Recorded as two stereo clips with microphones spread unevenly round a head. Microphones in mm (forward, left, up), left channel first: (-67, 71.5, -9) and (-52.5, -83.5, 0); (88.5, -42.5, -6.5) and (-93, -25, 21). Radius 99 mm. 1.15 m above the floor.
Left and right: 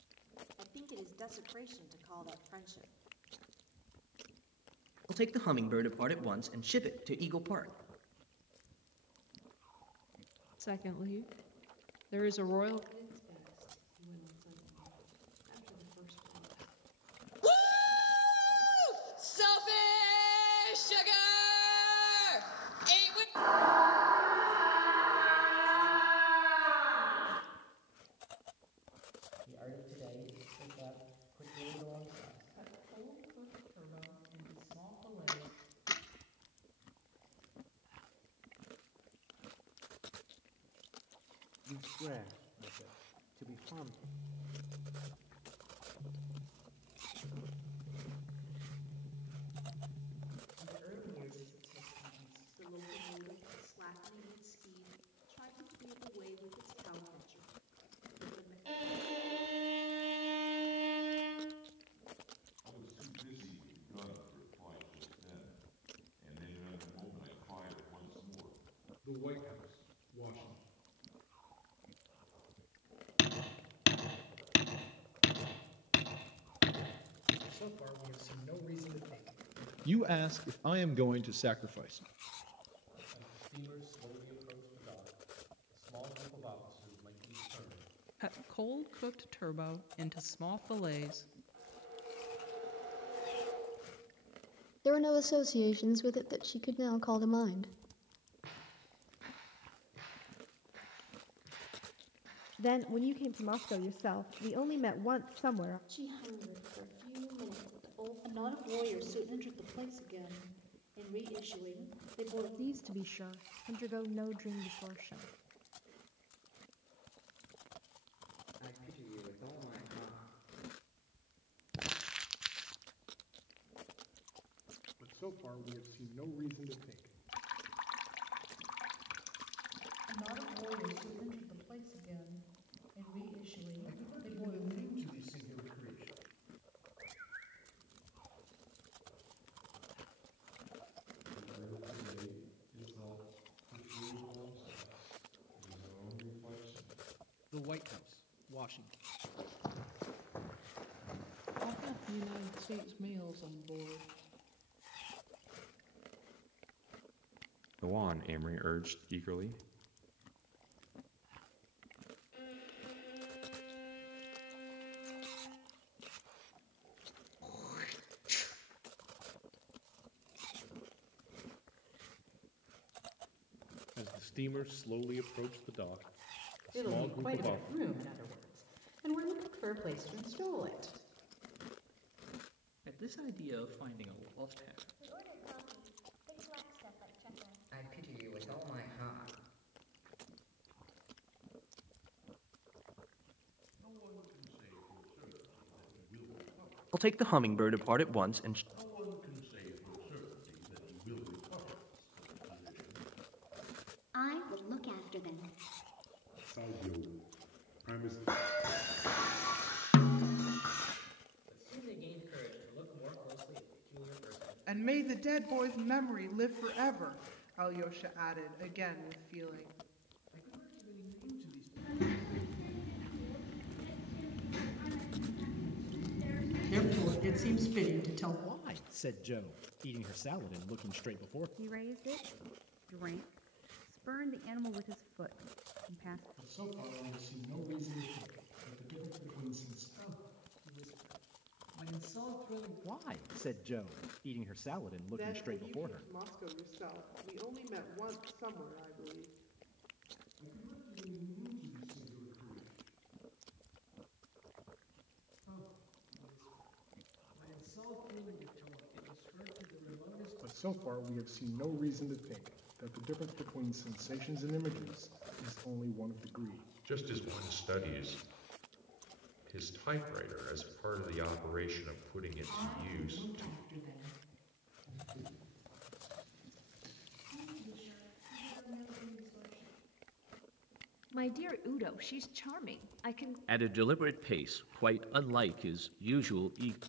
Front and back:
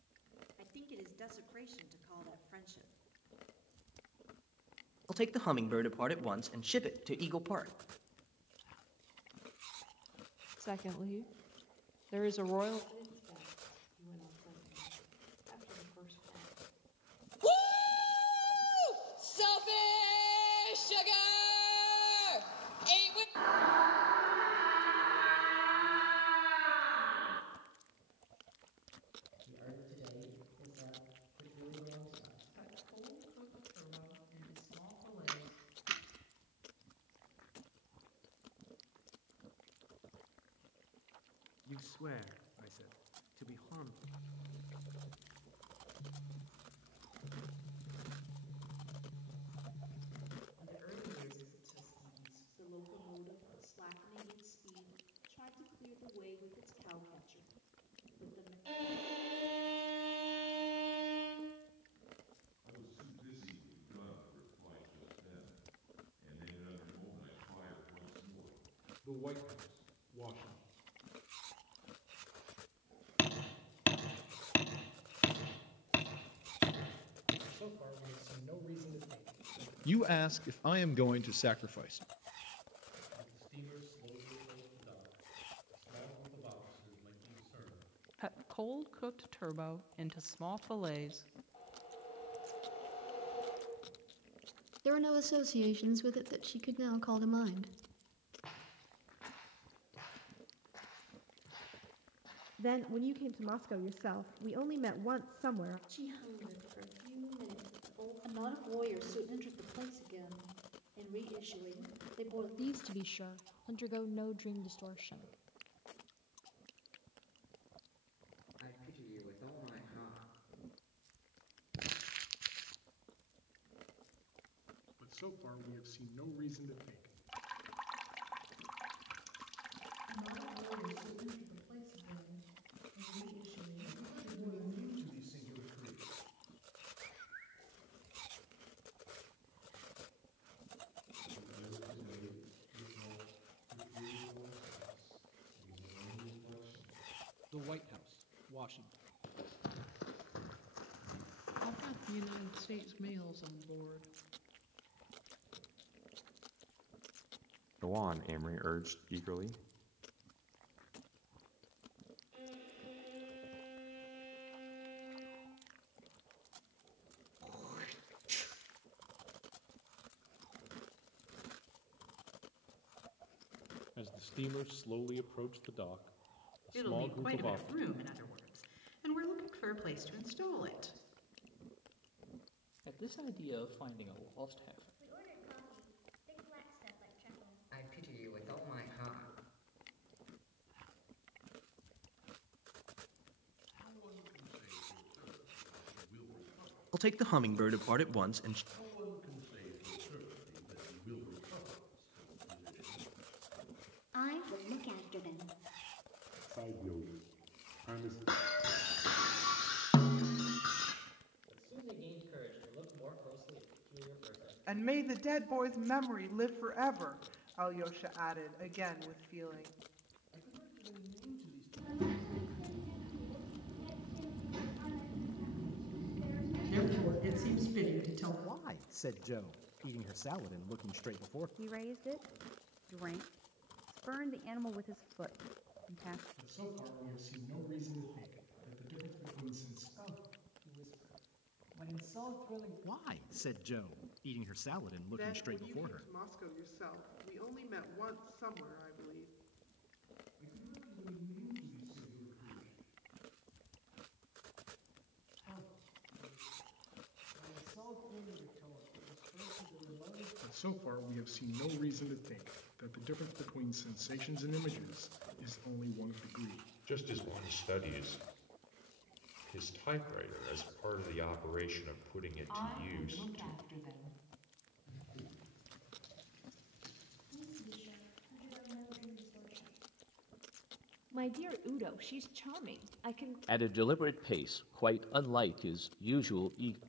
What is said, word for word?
I think it is desecration to call that friendship. I'll take the hummingbird apart at once and ship it to Eagle Park. Secondly, there is a royal instinct you and I friends after the first time. Woo! Selfish sugar! Eight with... The art of today is that quickly alongside. That old cooked thorough into small fillets. You swear, I said, to be harmful. In the early days of its existence, the locomotive, slackening its speed, tried to clear the way with its cowcatcher. But the I was too busy with the gun to reply just then, and in another moment I fired once more. The White House, Washington. So far, we have seen no reason to think. You ask if I am going to sacrifice him. As the steamers slowly approached the dock, a small group of officers might be discerned. Cut cold-cooked turbot into small fillets. There were no associations with it that she could now call to mind. Then, when you came to Moscow yourself, we only met once somewhere. She hungered for a few minutes at the old... A knot of warriors soon entered the place again. In reissuing, they bore... These, to be sure, undergo no dream distortion. I pity you with all my heart. But so far, we have seen no reason to think. A knot of warriors soon entered the place again. In reissuing, they bore news of the singular courier. The letter today resolves quickly alongside with our own reflection. The White House, Washington. I'll have the United States mails on board. Go on, Amory urged eagerly. As the steamer slowly approached the dock, a It'll small group of officers... room, in other words, and we're looking for a place to install it. At this idea of finding a lost half... We ordered coffee. Big flat stuff like chocolate. I pity you with all my heart. How long would you say for a serve that you will recover? I'll take the hummingbird apart at once and... How long can you say for certainty that you will recover this stolen position? I will look after them. Side note, I'm as... But soon they gained courage to look more closely at the peculiar person. And may the dead boy's memory live forever, Alyosha added, again with feeling. I do not have any names in these people. Therefore, it seems fitting to tell why, said Jo, eating her salad and looking straight before. He raised it, drank, spurned the animal with his foot, and passed. But so far, we have seen no reason to think that the difference between some stuff, he whispered. But in soul-thrilling... Why, said Jo, eating her salad and looking then, straight before her. Then, when you came to Moscow yourself, we only met once somewhere, I believe. I could not give any names of these singular couriers. Oh, he whispered. But in soul-thrilling to tell, it will strike you there were no... But so far, we have seen no reason to think that the difference between sensations and images is only one of degree. Just as one studies his typewriter as part of the operation of putting it to I use. Look to... after them. Please be sure, undergo no dream distortion. My dear Udo, she's charming. I can... At a deliberate pace, quite unlike his usual e...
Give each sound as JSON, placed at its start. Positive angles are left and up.
{"t": 0.6, "sound": "a woman speaking", "azimuth_deg": -150, "distance_m": 2.5}
{"t": 5.1, "sound": "a man speaking", "azimuth_deg": -95, "distance_m": 1.3}
{"t": 10.6, "sound": "a woman speaking", "azimuth_deg": 80, "distance_m": 1.1}
{"t": 12.9, "sound": "a woman speaking", "azimuth_deg": -85, "distance_m": 4.5}
{"t": 17.4, "sound": "a shout", "azimuth_deg": 60, "distance_m": 1.2}
{"t": 23.4, "sound": "a scream", "azimuth_deg": -155, "distance_m": 1.6}
{"t": 29.5, "sound": "a man speaking", "azimuth_deg": -165, "distance_m": 6.5}
{"t": 32.5, "sound": "a woman speaking", "azimuth_deg": -25, "distance_m": 6.0}
{"t": 35.3, "sound": "a camera shutter", "azimuth_deg": 160, "distance_m": 1.5}
{"t": 41.7, "sound": "a man speaking", "azimuth_deg": -10, "distance_m": 1.4}
{"t": 44.0, "sound": "a phone buzzing", "azimuth_deg": -35, "distance_m": 1.2}
{"t": 50.6, "sound": "a woman speaking", "azimuth_deg": -30, "distance_m": 5.0}
{"t": 52.6, "sound": "a woman speaking", "azimuth_deg": 55, "distance_m": 3.0}
{"t": 58.6, "sound": "a violin", "azimuth_deg": -130, "distance_m": 8.5}
{"t": 62.6, "sound": "a man speaking", "azimuth_deg": -165, "distance_m": 10.0}
{"t": 69.0, "sound": "a man speaking", "azimuth_deg": 80, "distance_m": 3.5}
{"t": 73.2, "sound": "hammering", "azimuth_deg": 75, "distance_m": 2.5}
{"t": 77.4, "sound": "a man speaking", "azimuth_deg": 115, "distance_m": 4.5}
{"t": 79.8, "sound": "a man speaking", "azimuth_deg": -35, "distance_m": 0.6}
{"t": 83.1, "sound": "a man speaking", "azimuth_deg": -150, "distance_m": 7.5}
{"t": 88.2, "sound": "a woman speaking", "azimuth_deg": 85, "distance_m": 0.7}
{"t": 91.5, "sound": "a whoosh", "azimuth_deg": -65, "distance_m": 8.0}
{"t": 94.8, "sound": "a woman speaking", "azimuth_deg": 160, "distance_m": 1.0}
{"t": 98.4, "sound": "footsteps", "azimuth_deg": -90, "distance_m": 9.5}
{"t": 102.6, "sound": "a woman speaking", "azimuth_deg": 125, "distance_m": 0.6}
{"t": 105.9, "sound": "a woman speaking", "azimuth_deg": -145, "distance_m": 3.5}
{"t": 108.2, "sound": "a woman speaking", "azimuth_deg": -130, "distance_m": 3.5}
{"t": 112.6, "sound": "a woman speaking", "azimuth_deg": -15, "distance_m": 0.6}
{"t": 118.6, "sound": "a man speaking", "azimuth_deg": 45, "distance_m": 3.5}
{"t": 121.7, "sound": "crumpling", "azimuth_deg": -170, "distance_m": 0.6}
{"t": 125.0, "sound": "a man speaking", "azimuth_deg": 15, "distance_m": 2.0}
{"t": 127.3, "sound": "dripping", "azimuth_deg": 85, "distance_m": 1.0}
{"t": 130.1, "sound": "a woman speaking", "azimuth_deg": -170, "distance_m": 7.5}
{"t": 133.8, "sound": "a man speaking", "azimuth_deg": 130, "distance_m": 5.5}
{"t": 137.0, "sound": "a bird", "azimuth_deg": -155, "distance_m": 4.0}
{"t": 141.3, "sound": "a man speaking", "azimuth_deg": -160, "distance_m": 8.5}
{"t": 147.5, "sound": "a man speaking", "azimuth_deg": 110, "distance_m": 1.0}
{"t": 149.2, "sound": "running footsteps", "azimuth_deg": 40, "distance_m": 1.4}
{"t": 151.6, "sound": "a woman speaking", "azimuth_deg": -20, "distance_m": 2.0}
{"t": 157.8, "sound": "a man speaking", "azimuth_deg": -110, "distance_m": 0.8}
{"t": 162.3, "sound": "a violin", "azimuth_deg": 115, "distance_m": 5.0}
{"t": 167.4, "sound": "throat clearing", "azimuth_deg": 115, "distance_m": 1.7}
{"t": 174.0, "sound": "a man speaking", "azimuth_deg": 50, "distance_m": 1.2}
{"t": 176.7, "sound": "a woman speaking", "azimuth_deg": -10, "distance_m": 3.5}
{"t": 182.8, "sound": "a man speaking", "azimuth_deg": -65, "distance_m": 2.0}
{"t": 185.0, "sound": "a woman speaking", "azimuth_deg": -150, "distance_m": 5.5}
{"t": 187.7, "sound": "a man speaking", "azimuth_deg": -35, "distance_m": 5.5}
{"t": 193.8, "sound": "a man speaking", "azimuth_deg": -30, "distance_m": 7.5}
{"t": 196.9, "sound": "a man speaking", "azimuth_deg": -165, "distance_m": 0.8}
{"t": 198.7, "sound": "a man speaking", "azimuth_deg": 130, "distance_m": 8.0}
{"t": 204.1, "sound": "a woman speaking", "azimuth_deg": 50, "distance_m": 2.5}
{"t": 206.5, "sound": "a man speaking", "azimuth_deg": 100, "distance_m": 3.5}
{"t": 208.3, "sound": "breaking glass", "azimuth_deg": 15, "distance_m": 2.0}
{"t": 209.9, "sound": "a snare drum", "azimuth_deg": 65, "distance_m": 0.6}
{"t": 211.5, "sound": "a man speaking", "azimuth_deg": 110, "distance_m": 5.5}
{"t": 214.7, "sound": "a woman speaking", "azimuth_deg": -105, "distance_m": 2.0}
{"t": 220.3, "sound": "a man speaking", "azimuth_deg": 85, "distance_m": 6.5}
{"t": 221.8, "sound": "a child speaking", "azimuth_deg": 105, "distance_m": 1.7}
{"t": 226.7, "sound": "a woman speaking", "azimuth_deg": -175, "distance_m": 8.5}
{"t": 228.4, "sound": "a man speaking", "azimuth_deg": 60, "distance_m": 1.1}
{"t": 231.6, "sound": "a woman speaking", "azimuth_deg": -100, "distance_m": 0.7}
{"t": 236.4, "sound": "a man speaking", "azimuth_deg": -135, "distance_m": 9.0}
{"t": 240.0, "sound": "a man speaking", "azimuth_deg": 95, "distance_m": 7.5}
{"t": 242.8, "sound": "a man speaking", "azimuth_deg": 10, "distance_m": 0.8}
{"t": 245.1, "sound": "a woman speaking", "azimuth_deg": -25, "distance_m": 3.0}
{"t": 250.4, "sound": "a man speaking", "azimuth_deg": -145, "distance_m": 10.0}
{"t": 255.5, "sound": "a man speaking", "azimuth_deg": 90, "distance_m": 7.5}
{"t": 260.4, "sound": "a man speaking", "azimuth_deg": -5, "distance_m": 1.9}
{"t": 266.9, "sound": "a man speaking", "azimuth_deg": -50, "distance_m": 3.5}
{"t": 272.5, "sound": "a woman speaking", "azimuth_deg": -90, "distance_m": 9.5}
{"t": 274.9, "sound": "running footsteps", "azimuth_deg": -40, "distance_m": 9.5}
{"t": 277.3, "sound": "a woman speaking", "azimuth_deg": -60, "distance_m": 8.5}
{"t": 281.1, "sound": "a woman speaking", "azimuth_deg": 110, "distance_m": 1.6}
{"t": 283.5, "sound": "a man speaking", "azimuth_deg": -75, "distance_m": 0.5}